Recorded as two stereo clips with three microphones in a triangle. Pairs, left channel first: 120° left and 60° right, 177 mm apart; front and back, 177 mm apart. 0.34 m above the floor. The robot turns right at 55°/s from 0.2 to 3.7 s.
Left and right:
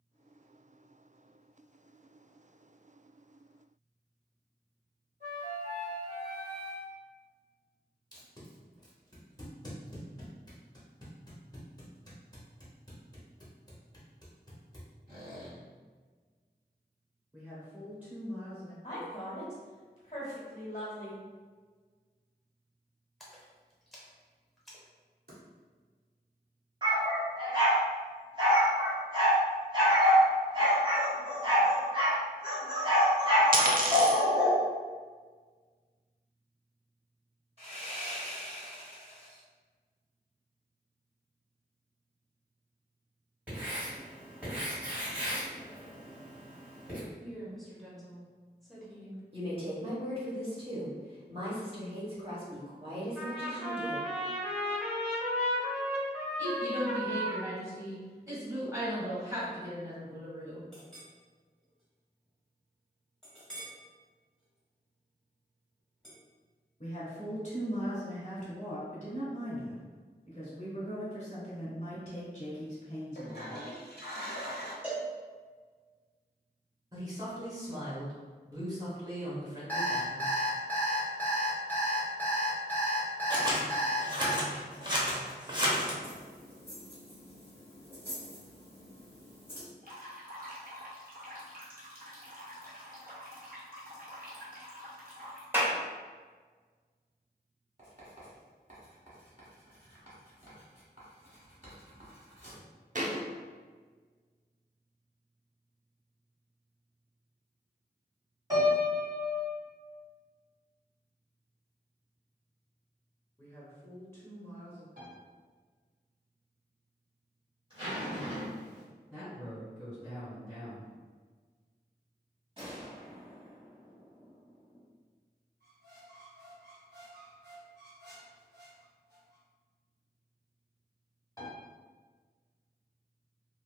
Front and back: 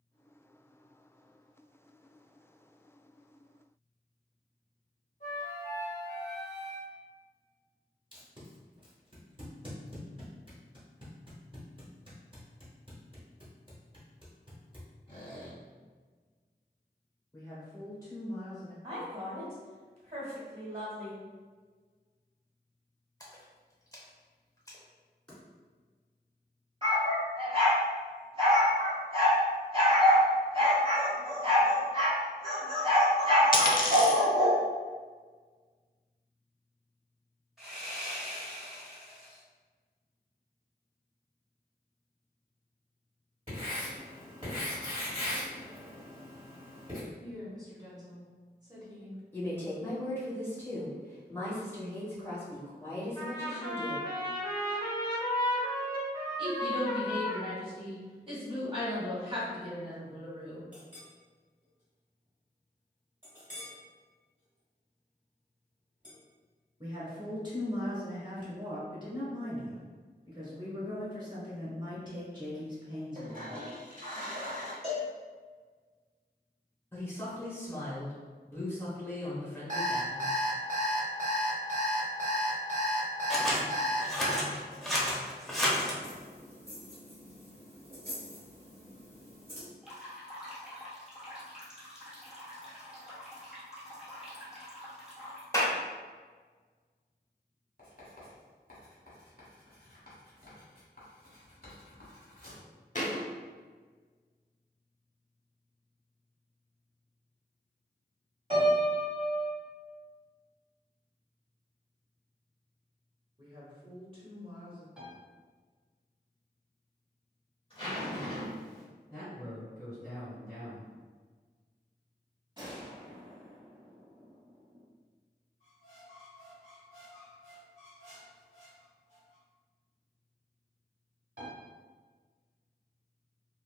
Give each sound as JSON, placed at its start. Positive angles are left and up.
{"t": 5.2, "sound": "a flute", "azimuth_deg": -40, "distance_m": 1.4}
{"t": 8.1, "sound": "tape being pulled", "azimuth_deg": 165, "distance_m": 0.8}
{"t": 15.1, "sound": "a squeak", "azimuth_deg": -50, "distance_m": 1.7}
{"t": 17.3, "sound": "a woman speaking", "azimuth_deg": 0, "distance_m": 0.8}
{"t": 18.8, "sound": "a woman speaking", "azimuth_deg": 160, "distance_m": 1.3}
{"t": 23.2, "sound": "a splash", "azimuth_deg": 35, "distance_m": 0.7}
{"t": 25.3, "sound": "typing on a keyboard", "azimuth_deg": -85, "distance_m": 1.3}
{"t": 26.8, "sound": "a dog barking", "azimuth_deg": -125, "distance_m": 1.3}
{"t": 33.5, "sound": "a dropped coin", "azimuth_deg": -30, "distance_m": 0.5}
{"t": 37.6, "sound": "sawing", "azimuth_deg": -90, "distance_m": 2.0}
{"t": 43.5, "sound": "writing", "azimuth_deg": -140, "distance_m": 1.9}
{"t": 47.2, "sound": "a woman speaking", "azimuth_deg": -150, "distance_m": 0.9}
{"t": 49.3, "sound": "a woman speaking", "azimuth_deg": -65, "distance_m": 1.0}
{"t": 53.1, "sound": "a trumpet", "azimuth_deg": 15, "distance_m": 0.7}
{"t": 56.4, "sound": "a woman speaking", "azimuth_deg": -130, "distance_m": 1.5}
{"t": 60.7, "sound": "a clink", "azimuth_deg": -155, "distance_m": 1.3}
{"t": 66.8, "sound": "a woman speaking", "azimuth_deg": 130, "distance_m": 1.2}
{"t": 73.2, "sound": "a toilet flushing", "azimuth_deg": 140, "distance_m": 0.7}
{"t": 74.8, "sound": "a cowbell", "azimuth_deg": -135, "distance_m": 1.0}
{"t": 76.9, "sound": "a man speaking", "azimuth_deg": -55, "distance_m": 1.0}
{"t": 79.7, "sound": "an alarm clock", "azimuth_deg": -160, "distance_m": 0.8}
{"t": 83.3, "sound": "scissors", "azimuth_deg": -85, "distance_m": 0.6}
{"t": 86.0, "sound": "keys jangling", "azimuth_deg": -165, "distance_m": 1.1}
{"t": 89.8, "sound": "dripping", "azimuth_deg": -95, "distance_m": 1.3}
{"t": 95.5, "sound": "a clap", "azimuth_deg": -10, "distance_m": 0.6}
{"t": 97.8, "sound": "writing", "azimuth_deg": -20, "distance_m": 1.3}
{"t": 103.0, "sound": "a thud", "azimuth_deg": -30, "distance_m": 0.5}
{"t": 108.5, "sound": "a piano", "azimuth_deg": -130, "distance_m": 1.7}
{"t": 113.4, "sound": "a woman speaking", "azimuth_deg": -175, "distance_m": 1.0}
{"t": 115.0, "sound": "a piano", "azimuth_deg": -95, "distance_m": 1.5}
{"t": 117.7, "sound": "a zipper", "azimuth_deg": -25, "distance_m": 1.5}
{"t": 119.1, "sound": "a man speaking", "azimuth_deg": 20, "distance_m": 1.5}
{"t": 122.6, "sound": "a gunshot", "azimuth_deg": -120, "distance_m": 1.0}
{"t": 125.6, "sound": "a squeak", "azimuth_deg": -55, "distance_m": 1.9}
{"t": 131.4, "sound": "a piano", "azimuth_deg": -170, "distance_m": 1.2}